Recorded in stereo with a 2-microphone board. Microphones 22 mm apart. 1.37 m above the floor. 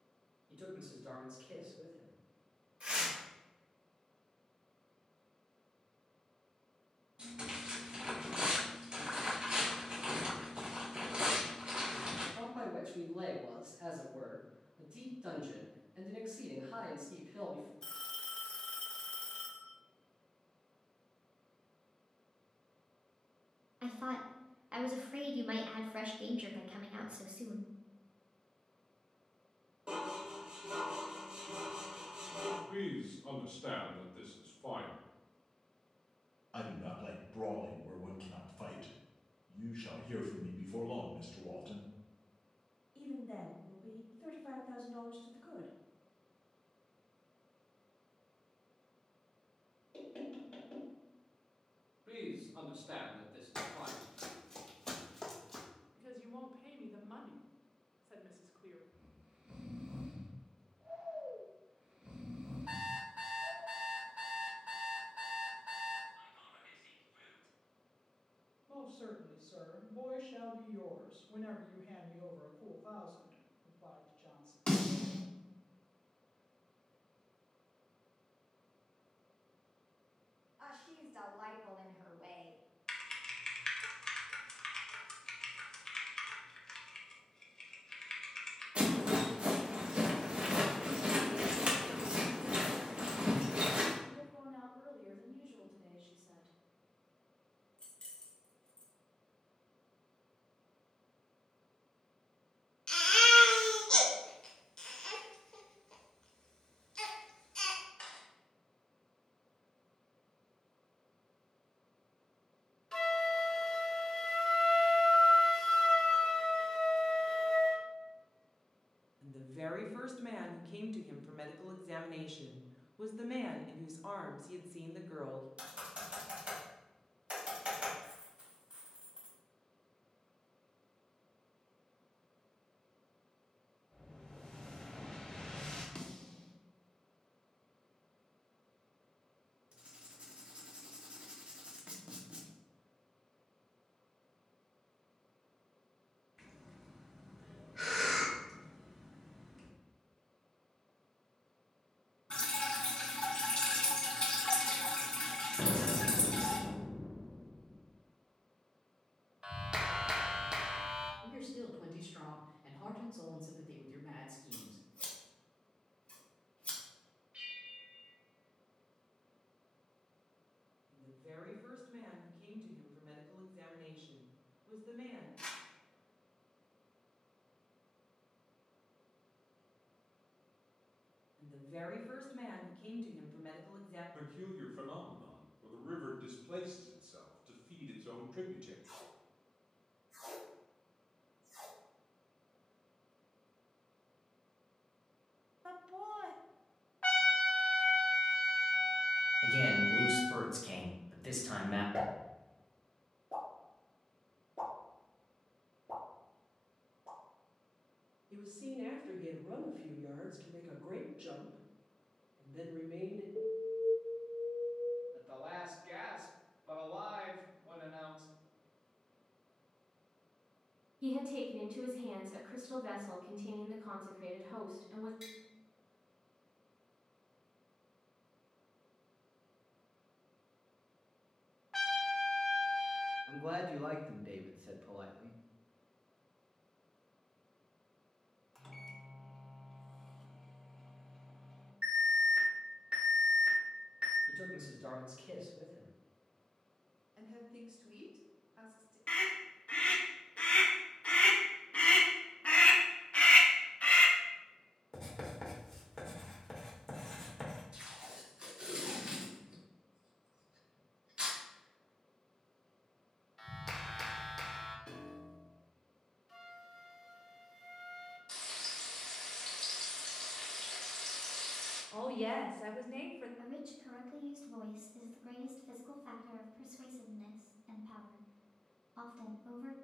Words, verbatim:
He took Missus Darman's kiss with him. Up by which we lay was, as it were, a deep dungeon, and an exceeding high and steep hill before. I thought, I was afraid you might add fresh danger by coming out so soon. Please understand that this is final. I do not like brawling where one cannot fight. You shall hear from me before long, Mister Walton. Even then, it will be thirty-five thousand dollars to the good. Please understand that this is final. Because you won't pay me the money, said Missus Cleary. Most certainly, sir. The boy shall be yours whenever you hand me over a cool thousand, replied Johnson. Uh, she's delightful in her way. You've gone out earlier than usual today, she said. The very first man who came to him for medical examination was the man in whose arms he had seen the girl. Strong and heart and soul in sympathy with your mad schemes. The very first man who came to him for medical examination was the man. And the very first man who came to him for medical examination. Peculiar phenomenon where the river displaces itself to feed its own tributary. Again, loose birds came, but this time Matt. He was seen after he had run a few yards to make a great jump, and then remained at the last gasp, but alive, one announced. He had taken into his hands a crystal vessel containing the consecrated host, and was I'm glad you like them, David said politely. He took Missus Darman's kiss with him. And have things to eat? asked Oh yes, I was named for... A rich, correctly used voice is the greatest physical factor of persuasiveness and power, often over...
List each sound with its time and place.
0.5 s a man speaking: 80° right, 1.5 m
2.8 s tearing paper: 75° right (ahead or behind), 1.7 m
7.2 s tearing paper: 45° right (ahead or behind), 1.8 m
12.3 s a man speaking: 50° right (ahead or behind), 1.1 m
17.8 s a phone ringing: 40° left (ahead or behind), 1.0 m
23.8 s a woman speaking: 75° right (ahead or behind), 0.7 m
29.9 s dishes clattering: 45° right (ahead or behind), 0.7 m
32.7 s a man speaking: 60° left (ahead or behind), 1.2 m
36.5 s a man speaking: 50° left (ahead or behind), 1.5 m
43.0 s a woman speaking: 75° left (ahead or behind), 1.2 m
49.9 s knocking: 55° left (ahead or behind), 1.4 m
52.1 s a man speaking: 70° right (ahead or behind), 1.4 m
53.5 s running footsteps: 40° left (ahead or behind), 1.8 m; by 55.6 s 15° left (ahead or behind), 1.5 m
56.0 s a woman speaking: 15° right (ahead or behind), 0.7 m
58.9 s snoring: 75° right (ahead or behind), 0.8 m
62.7 s an alarm clock: 80° right, 2.0 m
66.2 s whispering: 65° left (ahead or behind), 1.3 m
68.7 s a woman speaking: 55° left (ahead or behind), 1.4 m
74.7 s a snare drum: 65° left (ahead or behind), 1.3 m
80.6 s a woman speaking: 50° right (ahead or behind), 1.1 m
82.9 s typing on a keyboard: 30° left (ahead or behind), 0.7 m
88.8 s a rattle: 60° right (ahead or behind), 0.8 m
94.0 s a woman speaking: 70° right (ahead or behind), 1.1 m
97.8 s keys jangling: 45° left (ahead or behind), 0.7 m
102.9 s a baby crying: 40° left (ahead or behind), 0.7 m
108.0 s a camera shutter: 80° left, 1.0 m
112.9 s a flute: 25° left (ahead or behind), 0.6 m
119.2 s a woman speaking: 10° right (ahead or behind), 0.6 m
125.6 s typing on a keyboard: 70° right (ahead or behind), 1.8 m
128.0 s a dropped coin: 45° right (ahead or behind), 1.6 m
133.9 s an explosion: 65° left (ahead or behind), 1.1 m
135.9 s a snare drum: 35° left (ahead or behind), 0.5 m
139.7 s writing: 65° right (ahead or behind), 0.6 m
146.4 s breathing: centre (ahead or behind), 1.3 m
152.3 s dripping: 55° left (ahead or behind), 1.2 m
155.6 s an explosion: 10° right (ahead or behind), 0.7 m
159.4 s a clap: 35° right (ahead or behind), 0.5 m
161.2 s a woman speaking: 80° left, 1.1 m
164.5 s scissors: 80° left, 0.7 m
167.3 s a bell: 75° right (ahead or behind), 1.5 m
170.9 s a woman speaking: 75° right (ahead or behind), 1.5 m
175.4 s crumpling: 65° left (ahead or behind), 1.1 m
181.4 s a woman speaking: 70° left (ahead or behind), 1.0 m
184.1 s a man speaking: 55° right (ahead or behind), 1.1 m
188.8 s tape being pulled: centre (ahead or behind), 0.6 m
195.7 s laughter: 55° right (ahead or behind), 0.5 m
197.0 s a trumpet: 70° left (ahead or behind), 0.8 m
199.4 s a man speaking: 15° left (ahead or behind), 0.9 m
201.9 s a pop: 65° right (ahead or behind), 2.0 m
208.3 s a woman speaking: 85° right, 1.8 m
213.3 s an alarm: 20° left (ahead or behind), 1.2 m
215.1 s a woman speaking: 70° right (ahead or behind), 2.0 m
221.0 s a woman speaking: 65° right (ahead or behind), 1.9 m
225.2 s tapping: 20° right (ahead or behind), 1.0 m
231.7 s a trumpet: 10° left (ahead or behind), 0.7 m
233.3 s a man speaking: 70° right (ahead or behind), 0.6 m
238.6 s a microwave: 15° left (ahead or behind), 0.5 m
241.8 s an alarm: 70° right (ahead or behind), 2.0 m
244.3 s a man speaking: 65° right (ahead or behind), 1.6 m
247.2 s a woman speaking: 40° right (ahead or behind), 1.1 m
249.1 s a scream: 75° left (ahead or behind), 0.7 m
254.9 s writing: 25° left (ahead or behind), 1.1 m
257.7 s tape being pulled: 50° right (ahead or behind), 1.9 m
263.4 s a clap: 10° left (ahead or behind), 0.6 m
264.9 s a piano: 35° left (ahead or behind), 0.6 m
266.3 s a flute: centre (ahead or behind), 0.6 m
268.3 s frying: 40° left (ahead or behind), 1.3 m
271.9 s a woman speaking: 40° left (ahead or behind), 0.7 m
273.4 s a woman speaking: 65° right (ahead or behind), 1.8 m